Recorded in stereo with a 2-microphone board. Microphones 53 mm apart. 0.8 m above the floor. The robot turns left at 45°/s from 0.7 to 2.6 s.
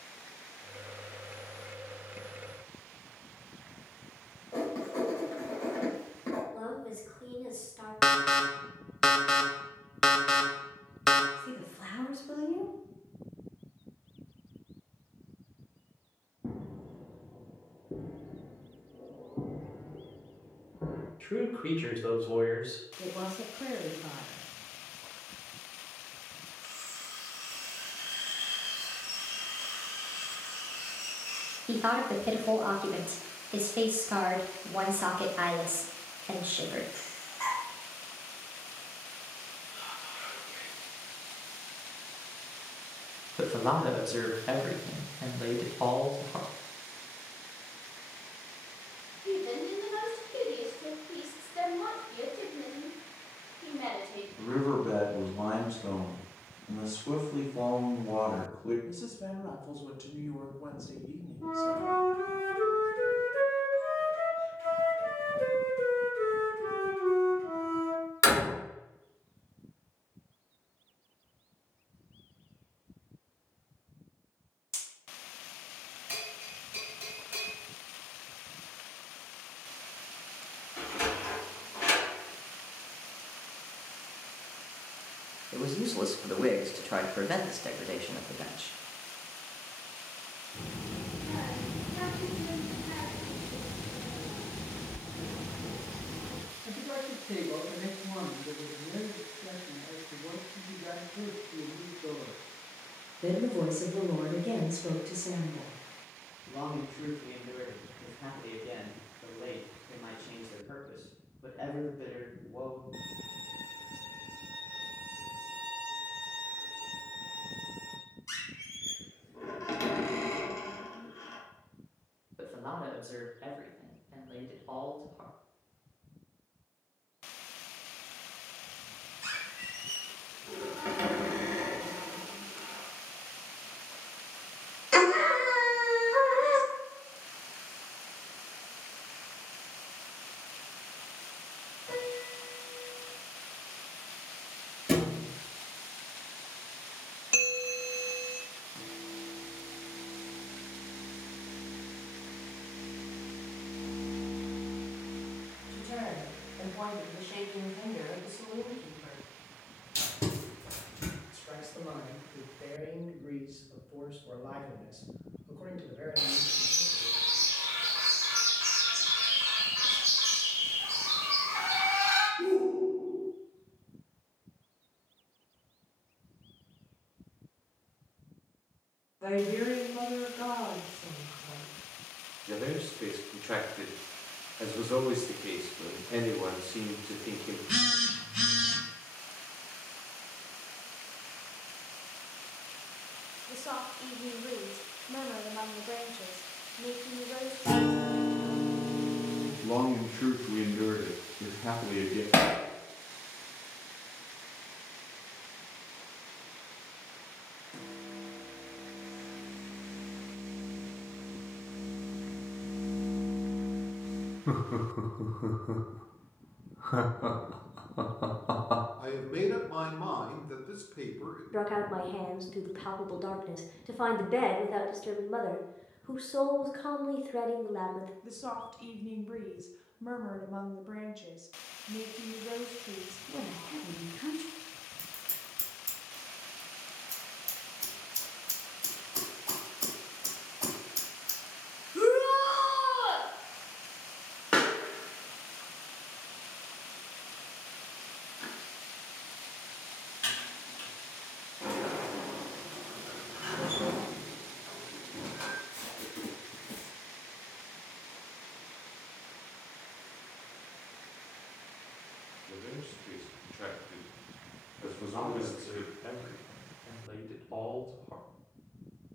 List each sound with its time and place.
4.5 s writing: 75° left (ahead or behind), 1.6 m
6.5 s a woman speaking: 25° left (ahead or behind), 1.6 m
8.0 s an alarm: 5° left (ahead or behind), 0.5 m
11.4 s a woman speaking: 35° left (ahead or behind), 1.1 m
16.4 s footsteps: 25° right (ahead or behind), 0.9 m; by 21.1 s 65° left (ahead or behind), 2 m
21.2 s a man speaking: 25° left (ahead or behind), 0.9 m
23.0 s a woman speaking: 5° right (ahead or behind), 0.9 m
26.6 s cutlery clinking: 65° left (ahead or behind), 0.9 m
31.7 s a woman speaking: 30° right (ahead or behind), 0.7 m
36.9 s breathing: 65° left (ahead or behind), 2 m
39.7 s whispering: 30° left (ahead or behind), 1.1 m
43.4 s a man speaking: 10° right (ahead or behind), 0.8 m
49.2 s a woman speaking: 70° left (ahead or behind), 1.5 m
54.4 s a man speaking: 60° left (ahead or behind), 1.5 m
58.9 s a woman speaking: 60° left (ahead or behind), 1.0 m
61.4 s a flute: 60° left (ahead or behind), 2 m
68.2 s a door slam: 80° left, 1.6 m
74.7 s a pop: 65° left (ahead or behind), 1.4 m
76.1 s a bell: 35° right (ahead or behind), 1.3 m
80.8 s a sliding door: 65° left (ahead or behind), 2.0 m
85.5 s a man speaking: 5° right (ahead or behind), 0.5 m
90.5 s a child speaking: 60° left (ahead or behind), 1.3 m
96.7 s a man speaking: 15° right (ahead or behind), 1.8 m
103.2 s a woman speaking: 15° right (ahead or behind), 1.1 m
106.5 s a man speaking: 55° left (ahead or behind), 1.3 m
112.9 s a violin: 45° left (ahead or behind), 1.2 m
118.3 s a squeak: 70° left (ahead or behind), 0.8 m
122.4 s a man speaking: 40° right (ahead or behind), 1.0 m
129.2 s a squeak: 50° right (ahead or behind), 1.0 m
134.9 s a scream: 15° left (ahead or behind), 0.8 m
141.9 s a piano: 60° left (ahead or behind), 2.0 m
144.9 s a thud: 5° left (ahead or behind), 0.9 m
147.3 s a bell: 35° right (ahead or behind), 0.6 m
148.8 s a microwave: 35° left (ahead or behind), 1.2 m
155.7 s a woman speaking: 50° left (ahead or behind), 1.9 m
159.9 s tape being pulled: 75° left (ahead or behind), 2 m
161.3 s a man speaking: 5° right (ahead or behind), 1.9 m
166.2 s a bird: 55° right (ahead or behind), 1.0 m
172.4 s a shout: 5° left (ahead or behind), 1.4 m
179.2 s a woman speaking: 55° left (ahead or behind), 1.2 m
182.5 s a man speaking: 15° right (ahead or behind), 0.9 m
187.7 s a phone buzzing: centre (ahead or behind), 1.8 m
193.5 s a woman speaking: 5° left (ahead or behind), 0.6 m
197.7 s a guitar: 80° left, 1.3 m
199.6 s a man speaking: 40° left (ahead or behind), 0.5 m
202.3 s hammering: 40° left (ahead or behind), 0.7 m
207.7 s a microwave: 5° left (ahead or behind), 1.2 m
214.5 s laughter: 30° left (ahead or behind), 0.5 m
219.0 s a man speaking: 30° left (ahead or behind), 0.7 m
221.5 s a woman speaking: 15° left (ahead or behind), 0.6 m
228.2 s a woman speaking: 5° right (ahead or behind), 0.6 m
233.3 s a woman speaking: 10° left (ahead or behind), 0.7 m
235.0 s scissors: 75° right (ahead or behind), 1.0 m
241.9 s a shout: 50° left (ahead or behind), 1.0 m
244.5 s a pop: 20° left (ahead or behind), 0.6 m
250.2 s typing on a keyboard: 55° left (ahead or behind), 1.4 m
251.6 s a sliding door: 25° right (ahead or behind), 1.4 m
255.7 s tape being pulled: 70° left (ahead or behind), 1.8 m
262.5 s a man speaking: 20° left (ahead or behind), 0.8 m
264.8 s a man speaking: 55° left (ahead or behind), 1.7 m